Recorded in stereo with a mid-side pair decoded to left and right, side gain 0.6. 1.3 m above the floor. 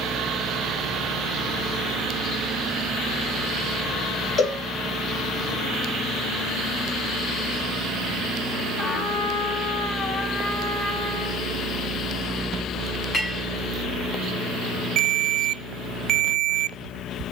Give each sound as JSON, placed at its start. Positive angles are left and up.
{"t": 4.4, "sound": "a cowbell", "azimuth_deg": 55, "distance_m": 3.0}
{"t": 8.8, "sound": "a trumpet", "azimuth_deg": 50, "distance_m": 2.5}
{"t": 13.1, "sound": "a clink", "azimuth_deg": 40, "distance_m": 2.5}
{"t": 15.0, "sound": "a ringtone", "azimuth_deg": -50, "distance_m": 0.5}